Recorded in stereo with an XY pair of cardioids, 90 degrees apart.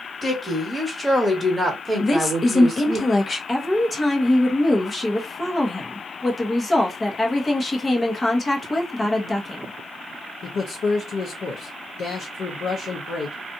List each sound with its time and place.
0.2 s a woman speaking: 25° left, 1.8 m; by 3.0 s 45° right, 1.3 m
2.0 s a woman speaking: 35° left, 0.9 m
3.5 s a woman speaking: 30° left, 1.0 m
10.4 s a man speaking: 70° left, 0.7 m